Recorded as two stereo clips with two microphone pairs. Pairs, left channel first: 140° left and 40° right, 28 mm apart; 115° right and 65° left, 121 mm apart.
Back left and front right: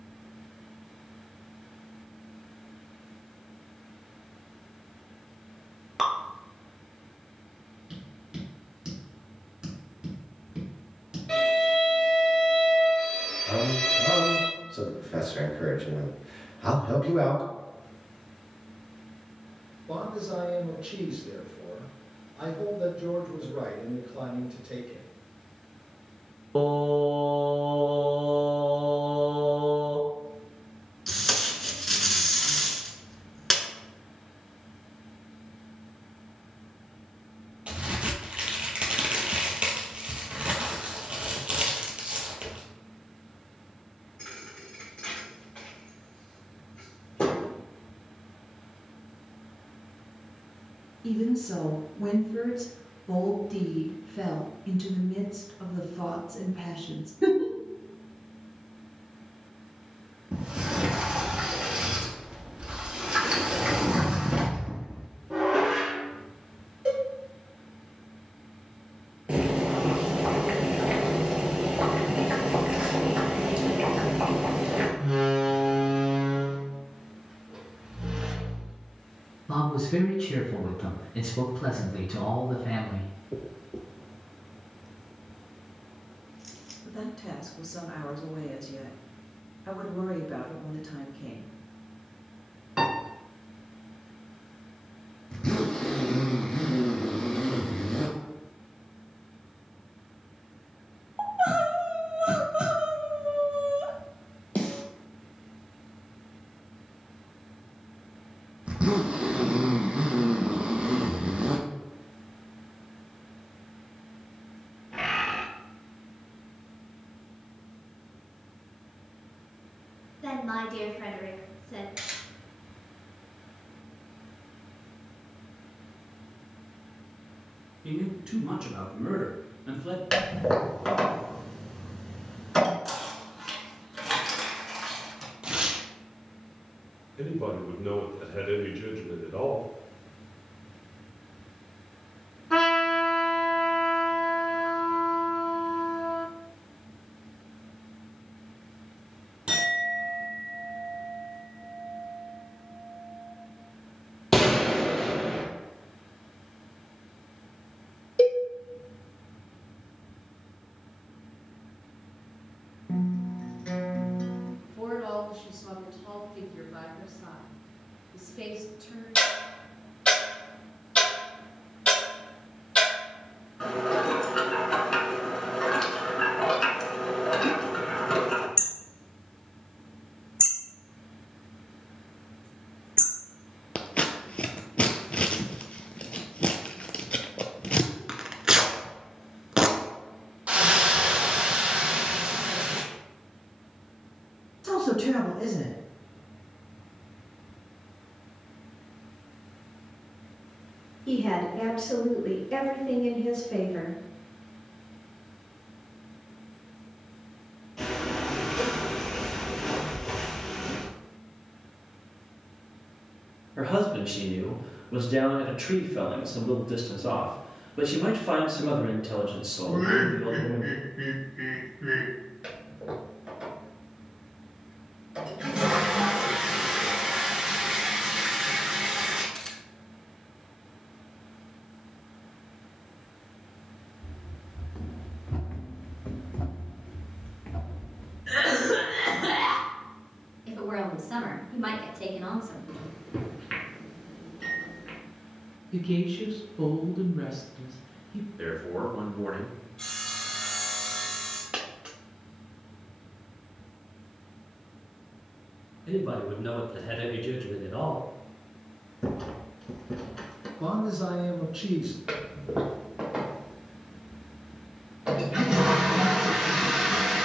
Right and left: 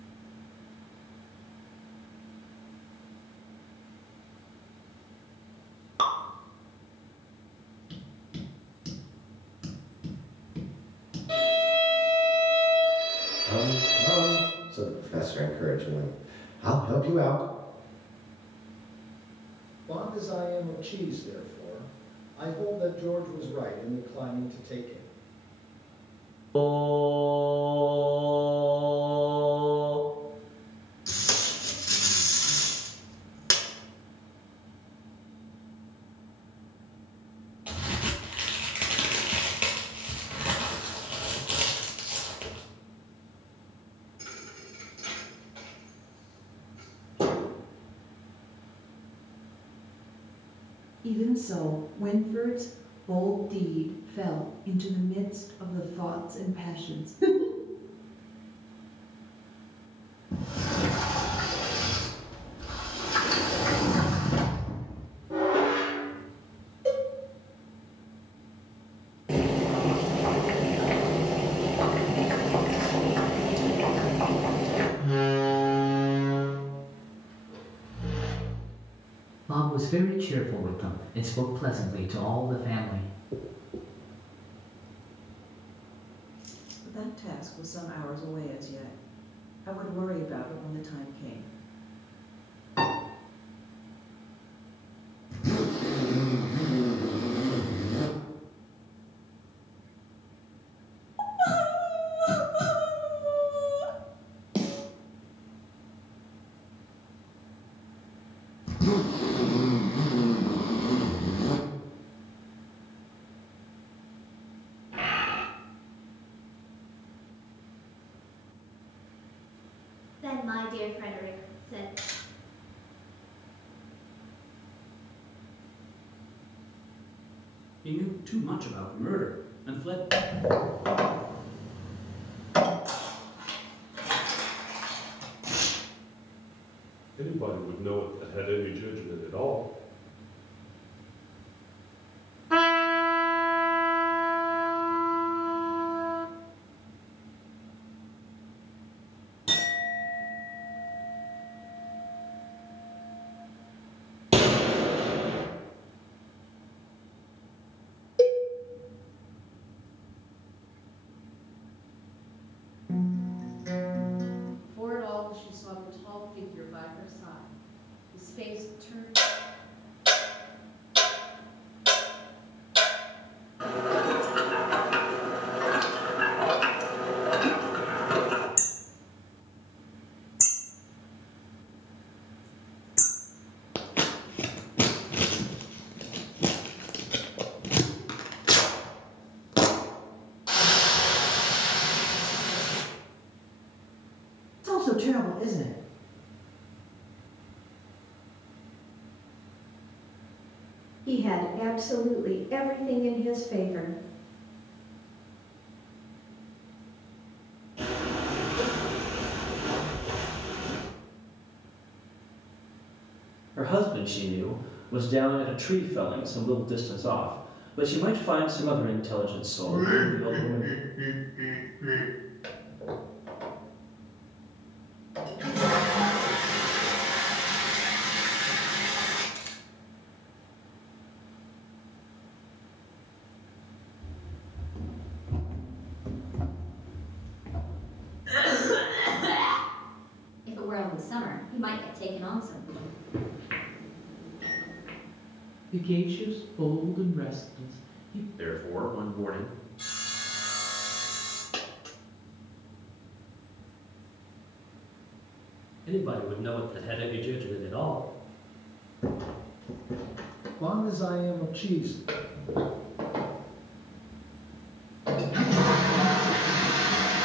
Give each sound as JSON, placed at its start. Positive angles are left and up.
{"t": 6.0, "sound": "dripping", "azimuth_deg": 40, "distance_m": 0.7}
{"t": 7.9, "sound": "tapping", "azimuth_deg": -10, "distance_m": 1.9}
{"t": 11.3, "sound": "a violin", "azimuth_deg": 75, "distance_m": 0.9}
{"t": 13.5, "sound": "a man speaking", "azimuth_deg": 50, "distance_m": 2.0}
{"t": 19.9, "sound": "a man speaking", "azimuth_deg": 0, "distance_m": 2.0}
{"t": 26.6, "sound": "singing", "azimuth_deg": -35, "distance_m": 0.6}
{"t": 31.1, "sound": "tape being pulled", "azimuth_deg": -150, "distance_m": 0.8}
{"t": 37.7, "sound": "a crack", "azimuth_deg": -10, "distance_m": 1.0}
{"t": 44.2, "sound": "a thud", "azimuth_deg": 100, "distance_m": 1.9}
{"t": 51.0, "sound": "a woman speaking", "azimuth_deg": 60, "distance_m": 1.3}
{"t": 57.2, "sound": "a giggle", "azimuth_deg": 15, "distance_m": 1.7}
{"t": 60.3, "sound": "a sliding door", "azimuth_deg": -80, "distance_m": 1.3}
{"t": 65.3, "sound": "dishes clattering", "azimuth_deg": 25, "distance_m": 2.0}
{"t": 66.8, "sound": "a cowbell", "azimuth_deg": -5, "distance_m": 2.0}
{"t": 69.3, "sound": "boiling", "azimuth_deg": -15, "distance_m": 0.9}
{"t": 75.0, "sound": "a door slam", "azimuth_deg": -40, "distance_m": 0.8}
{"t": 79.5, "sound": "a man speaking", "azimuth_deg": 120, "distance_m": 1.3}
{"t": 83.3, "sound": "a dropped coin", "azimuth_deg": 50, "distance_m": 0.7}
{"t": 86.8, "sound": "a woman speaking", "azimuth_deg": -155, "distance_m": 1.3}
{"t": 92.8, "sound": "a piano", "azimuth_deg": -95, "distance_m": 1.2}
{"t": 95.3, "sound": "a zipper", "azimuth_deg": -170, "distance_m": 1.1}
{"t": 101.2, "sound": "crying", "azimuth_deg": -90, "distance_m": 0.6}
{"t": 104.5, "sound": "a snare drum", "azimuth_deg": 145, "distance_m": 1.2}
{"t": 108.7, "sound": "a zipper", "azimuth_deg": -80, "distance_m": 0.8}
{"t": 114.9, "sound": "a bird", "azimuth_deg": 70, "distance_m": 0.8}
{"t": 120.2, "sound": "a woman speaking", "azimuth_deg": 125, "distance_m": 1.7}
{"t": 122.0, "sound": "a camera shutter", "azimuth_deg": 5, "distance_m": 1.1}
{"t": 127.8, "sound": "a man speaking", "azimuth_deg": -25, "distance_m": 1.4}
{"t": 130.1, "sound": "a toilet flushing", "azimuth_deg": 170, "distance_m": 1.2}
{"t": 132.8, "sound": "knocking", "azimuth_deg": 55, "distance_m": 1.1}
{"t": 135.4, "sound": "tearing paper", "azimuth_deg": 5, "distance_m": 0.7}
{"t": 137.2, "sound": "a man speaking", "azimuth_deg": 40, "distance_m": 1.7}
{"t": 142.5, "sound": "a trumpet", "azimuth_deg": 125, "distance_m": 0.6}
{"t": 149.5, "sound": "a clink", "azimuth_deg": -90, "distance_m": 1.8}
{"t": 154.3, "sound": "a gunshot", "azimuth_deg": 60, "distance_m": 0.8}
{"t": 158.2, "sound": "a cowbell", "azimuth_deg": -175, "distance_m": 0.6}
{"t": 162.9, "sound": "a guitar", "azimuth_deg": 120, "distance_m": 0.7}
{"t": 164.6, "sound": "a woman speaking", "azimuth_deg": 25, "distance_m": 1.6}
{"t": 169.2, "sound": "ticking", "azimuth_deg": 100, "distance_m": 1.5}
{"t": 173.6, "sound": "dishes clattering", "azimuth_deg": 135, "distance_m": 0.9}
{"t": 178.6, "sound": "hammering", "azimuth_deg": 180, "distance_m": 0.7}
{"t": 183.8, "sound": "scissors", "azimuth_deg": 170, "distance_m": 0.5}
{"t": 188.1, "sound": "tearing paper", "azimuth_deg": -95, "distance_m": 0.5}
{"t": 190.5, "sound": "a splash", "azimuth_deg": -70, "distance_m": 0.8}
{"t": 194.6, "sound": "a man speaking", "azimuth_deg": 85, "distance_m": 1.1}
{"t": 201.1, "sound": "a woman speaking", "azimuth_deg": 180, "distance_m": 1.9}
{"t": 207.8, "sound": "breathing", "azimuth_deg": 65, "distance_m": 1.0}
{"t": 213.6, "sound": "a man speaking", "azimuth_deg": 20, "distance_m": 2.0}
{"t": 219.7, "sound": "laughter", "azimuth_deg": 50, "distance_m": 1.5}
{"t": 222.4, "sound": "a toilet flushing", "azimuth_deg": -5, "distance_m": 1.5}
{"t": 229.3, "sound": "a camera shutter", "azimuth_deg": -175, "distance_m": 0.7}
{"t": 234.0, "sound": "running footsteps", "azimuth_deg": 65, "distance_m": 1.4}
{"t": 238.3, "sound": "a cough", "azimuth_deg": 60, "distance_m": 1.7}
{"t": 240.5, "sound": "a woman speaking", "azimuth_deg": -120, "distance_m": 1.6}
{"t": 242.7, "sound": "a microwave", "azimuth_deg": 85, "distance_m": 1.4}
{"t": 245.7, "sound": "a woman speaking", "azimuth_deg": 65, "distance_m": 1.2}
{"t": 248.4, "sound": "a man speaking", "azimuth_deg": -10, "distance_m": 1.5}
{"t": 249.8, "sound": "sawing", "azimuth_deg": -160, "distance_m": 1.4}
{"t": 251.5, "sound": "a dropped coin", "azimuth_deg": -75, "distance_m": 1.1}
{"t": 255.9, "sound": "a man speaking", "azimuth_deg": 160, "distance_m": 1.2}
{"t": 259.0, "sound": "a rattle", "azimuth_deg": -160, "distance_m": 0.8}
{"t": 260.6, "sound": "a man speaking", "azimuth_deg": -80, "distance_m": 1.1}
{"t": 262.1, "sound": "a toilet flushing", "azimuth_deg": 20, "distance_m": 2.0}